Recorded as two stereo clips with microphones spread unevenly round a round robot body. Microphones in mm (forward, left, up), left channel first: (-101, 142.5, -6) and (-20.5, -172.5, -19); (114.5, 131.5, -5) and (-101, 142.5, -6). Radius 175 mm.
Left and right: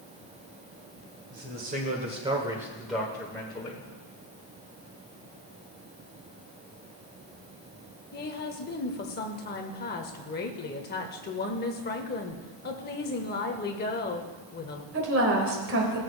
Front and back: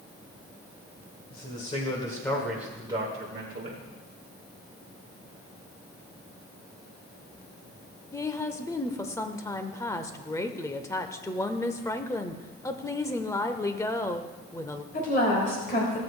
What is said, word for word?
This is a singular discovery, says the doctor mentally. He has been for some time past greatly attached to one Miss Franklin, a pleasing, lively girl, with a... At last, Cuthbert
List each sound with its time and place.
1.3 s a man speaking: 30° right, 1.9 m; by 3.9 s 175° left, 1.9 m
8.1 s a woman speaking: 65° left, 0.9 m
14.9 s a woman speaking: 45° right, 1.6 m